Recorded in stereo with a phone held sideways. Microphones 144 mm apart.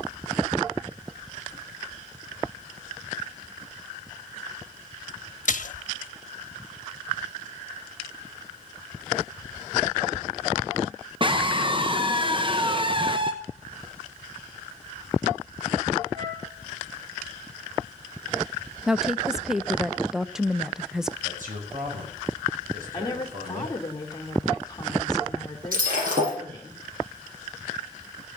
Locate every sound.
5.5 s a splash: 60° left (ahead or behind), 1.0 m
11.2 s a scream: 35° right (ahead or behind), 0.7 m
16.1 s a flute: 35° right (ahead or behind), 4 m
18.9 s a woman speaking: 5° right (ahead or behind), 0.5 m
21.2 s a man speaking: 65° right (ahead or behind), 5.5 m
22.9 s a woman speaking: 30° left (ahead or behind), 2.5 m
25.7 s breaking glass: 80° right, 7.5 m